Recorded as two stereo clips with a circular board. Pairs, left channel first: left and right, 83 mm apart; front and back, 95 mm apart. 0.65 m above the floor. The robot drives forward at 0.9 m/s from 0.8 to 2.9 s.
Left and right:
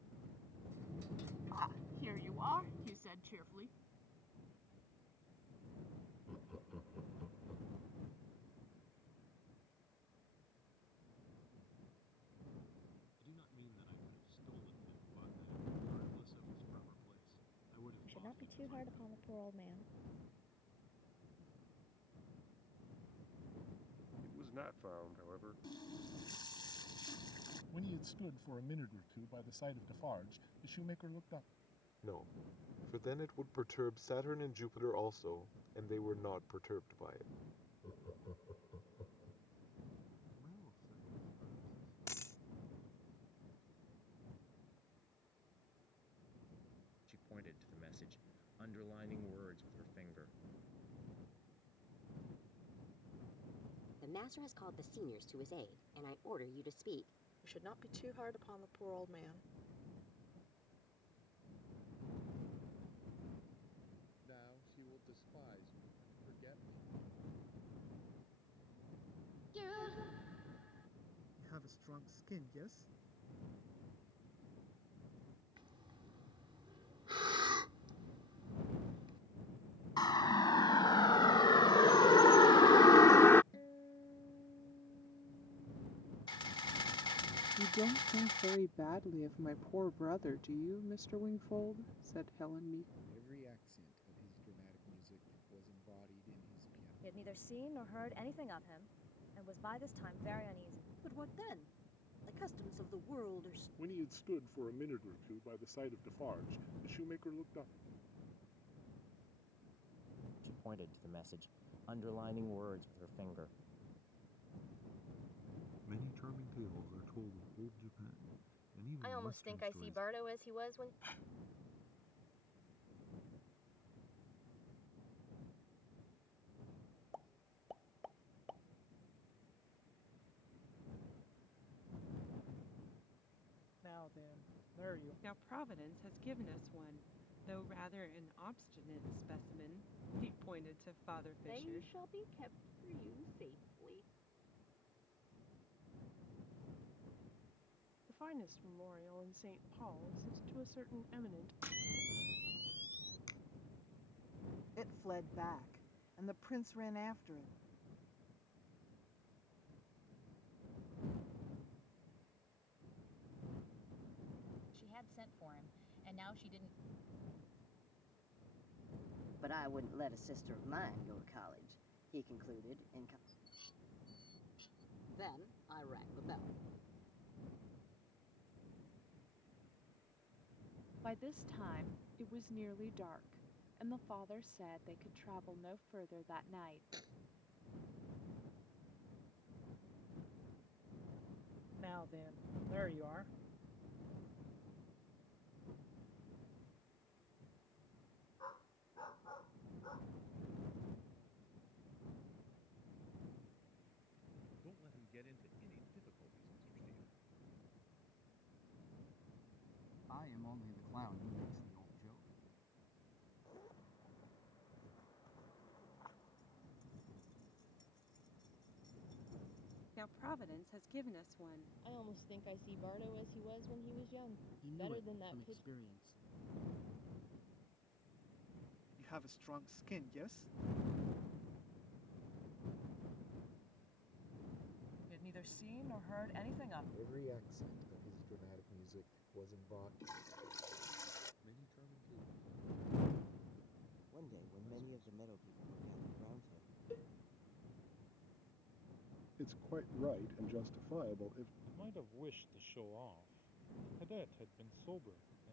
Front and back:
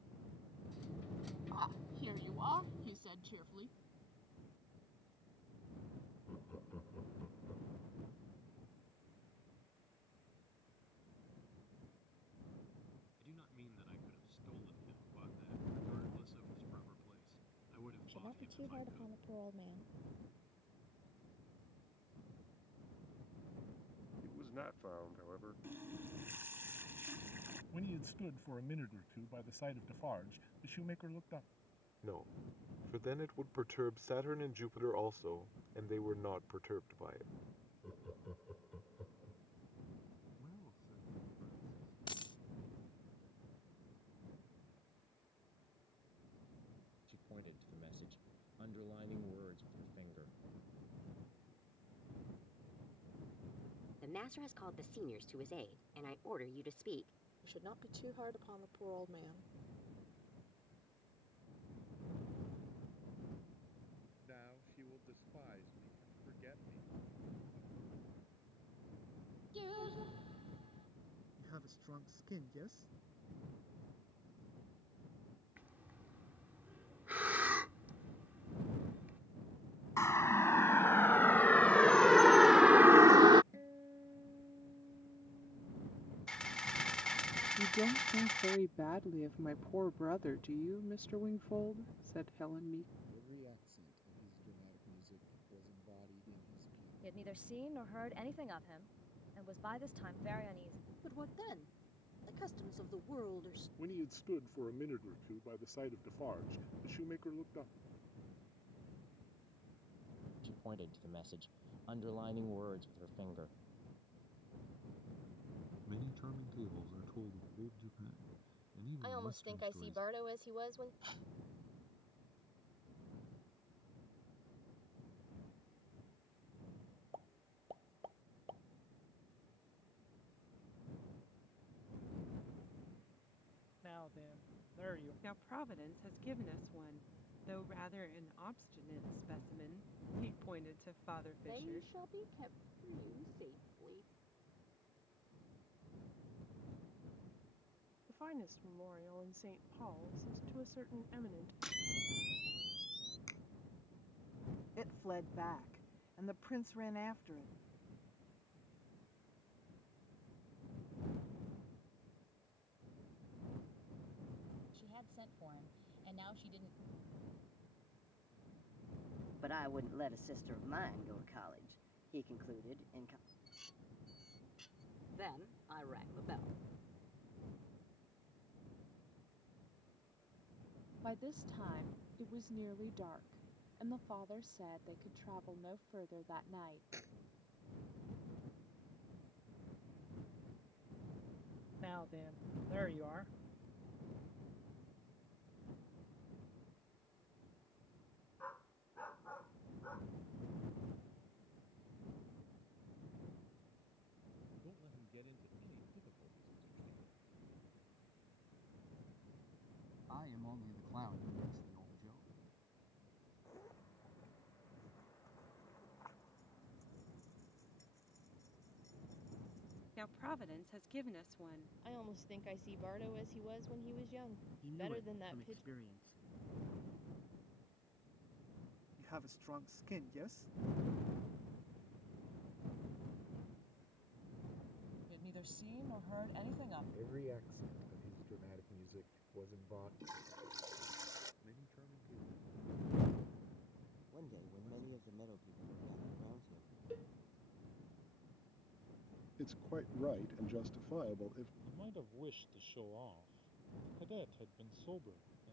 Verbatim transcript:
Ah, here you are, he said cheerfully. I do not mean that I could have stolen him, but uh, regardless of his proper place, I would have. Should not be too hard upon a poor old man. It was not found, however. When he had stood for a minute or two by the side of Defarge, the shoemaker looked up. No, for then it would perturb Saturn and Jupiter also, and they were not perturbed by it. Well, said She pointed to the message, underlining words with her finger. The Nasser has called the seniors to his aid, and I order you to speak. You should not be too hard upon the poor old man. Now she will despise me and forget me. You have a strong skin, yes? You don't think very badly of my poor brother, do you, Mister Wingfold? Said Helen meekly. Every accent of his dramatic music was embodied in his piano. He had neither seen nor heard anything of him, and was by this time very uneasy. But what then? The customs of the world are... When he had stood for a minute or two by the side of Defarge, the shoemaker looked up. She pointed to the message, underlining words with her finger. Many charming tales are told of old Japan, and even I almost think I see Bardo as he was when... Now then, there you... Now Providence has given us one, though rather an obstinate specimen. He pointed to Father Fisher. They shall be kept for you safely. The finest memorial in Saint Paul's is to a certain eminent... It fled back, and the prince ran after it. She had sent for him, and now she didn't... But I wouldn't let a sister of mine go to college, he concluded in... Co then I rang the bell. By this time, it was nearly dark, and the father said they could travel no further that night. Now then, there you are. Don't let him get into any difficulties, Mister Steele. I am only the clown who makes the old joke. Now Providence has given us one. I almost think I see Bardo as he was when he was young. You Better than that from experience. You have a strong skin, yes? He had neither seen nor heard anything of it. Every accent of his dramatic music was embodied. Many charming people. One day, when many of the meadow people were gathered around him. It's quite right and justifiable if... He might have wished to show off. The cadet had been sober.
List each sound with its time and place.
1.5 s a woman speaking: 145° right; by 3.8 s 150° right
6.3 s laughter: 10° right
13.2 s a man speaking: 95° left
18.1 s a woman speaking: 155° left
24.2 s a man speaking: 50° right
25.6 s a running tap: 115° left
27.7 s a man speaking: 65° left
32.0 s a man speaking: 120° left
37.8 s laughter: 90° left
40.4 s a man speaking: 50° left
42.1 s a dropped coin: 35° left
47.1 s a man speaking: 175° right
54.0 s a woman speaking: 75° left
57.4 s a woman speaking: 175° left
64.2 s a man speaking: 110° left
69.5 s singing: 165° right
71.4 s a man speaking: 135° right
75.6 s breathing: 110° right
80.0 s a siren: 60° left; by 83.4 s 155° left
83.5 s a guitar: 125° left
86.3 s a camera shutter: 80° left
87.6 s a woman speaking: 65° left
93.1 s a man speaking: 170° left
97.0 s a woman speaking: 120° left
101.0 s a woman speaking: 40° left
103.8 s a man speaking: 45° left
110.4 s a man speaking: 145° right
115.9 s a man speaking: 145° right
119.0 s a woman speaking: 160° left
121.0 s tape being pulled: 155° left
127.1 s a pop: 175° right
133.8 s a man speaking: 75° left
135.2 s a woman speaking: 40° left
141.5 s a woman speaking: 155° left
148.1 s a woman speaking: 140° right
151.6 s a camera shutter: 100° right
153.3 s a finger snap: 55° left
154.8 s a woman speaking: 55° left
164.7 s a woman speaking: 170° left
169.4 s a woman speaking: 125° right
173.3 s dishes clattering: 95° left
175.1 s a man speaking: 115° left
181.0 s a woman speaking: 160° right
186.9 s tearing paper: 120° right
191.8 s a man speaking: 115° right
198.4 s a dog barking: 75° left
204.6 s a man speaking: 175° left
210.1 s a man speaking: 135° left
213.4 s a zipper: 55° left
220.0 s a woman speaking: 80° left
221.8 s a woman speaking: 95° left
224.6 s a man speaking: 75° left
229.0 s a man speaking: 160° left
235.1 s a woman speaking: 165° left
236.9 s a man speaking: 115° left
240.0 s a toilet flushing: 135° left
241.4 s a man speaking: 120° left
244.1 s a man speaking: 135° right
246.9 s a cowbell: 125° left
249.4 s a man speaking: 75° right
251.7 s a man speaking: 155° right